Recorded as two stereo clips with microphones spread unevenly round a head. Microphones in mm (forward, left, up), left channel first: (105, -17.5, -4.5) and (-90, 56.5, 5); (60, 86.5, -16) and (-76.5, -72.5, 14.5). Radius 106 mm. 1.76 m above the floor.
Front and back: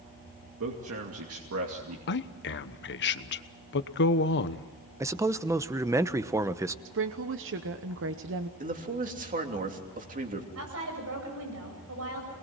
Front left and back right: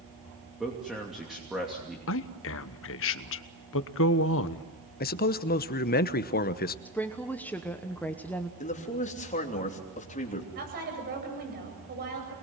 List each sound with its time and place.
0.6 s a man speaking: 145° left, 2.5 m
2.1 s a man speaking: 15° left, 1.2 m
5.0 s a man speaking: 90° left, 0.9 m
6.8 s a woman speaking: 135° left, 1.1 m
8.6 s a man speaking: 105° left, 3 m
10.6 s a woman speaking: 175° right, 7.5 m